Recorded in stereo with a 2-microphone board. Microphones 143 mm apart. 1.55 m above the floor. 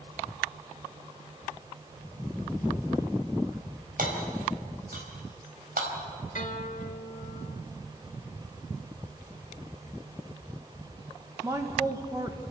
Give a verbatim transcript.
My whole heart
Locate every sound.
4.0 s hammering: 75° right (ahead or behind), 4 m
6.3 s a guitar: 65° left (ahead or behind), 2.0 m
11.4 s a woman speaking: 20° right (ahead or behind), 1.4 m